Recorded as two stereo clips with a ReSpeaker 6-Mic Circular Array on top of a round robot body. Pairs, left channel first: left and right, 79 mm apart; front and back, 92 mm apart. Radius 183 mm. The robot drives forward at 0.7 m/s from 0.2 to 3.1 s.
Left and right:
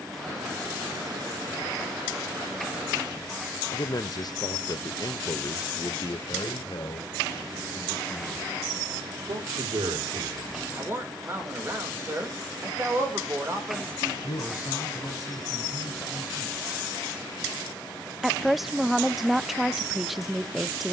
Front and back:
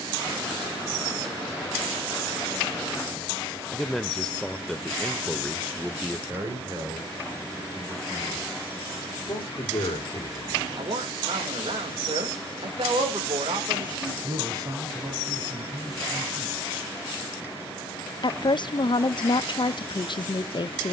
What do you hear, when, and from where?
3.7 s a man speaking: 85° left, 0.8 m
6.3 s a man speaking: 130° left, 3 m
9.3 s a man speaking: 55° right, 3.5 m
10.8 s a man speaking: 150° right, 2.5 m
14.2 s a man speaking: 135° left, 3.5 m
18.2 s a woman speaking: 5° right, 0.8 m